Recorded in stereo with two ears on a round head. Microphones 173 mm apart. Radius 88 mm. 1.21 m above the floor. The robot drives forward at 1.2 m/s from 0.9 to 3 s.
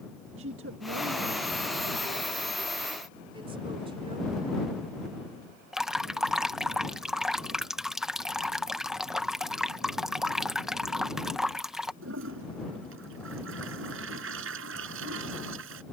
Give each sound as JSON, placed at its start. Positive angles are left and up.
{"t": 0.4, "sound": "a woman speaking", "side_deg": -75}
{"t": 5.7, "sound": "dripping", "side_deg": -5}
{"t": 12.0, "sound": "a toilet flushing", "side_deg": -75}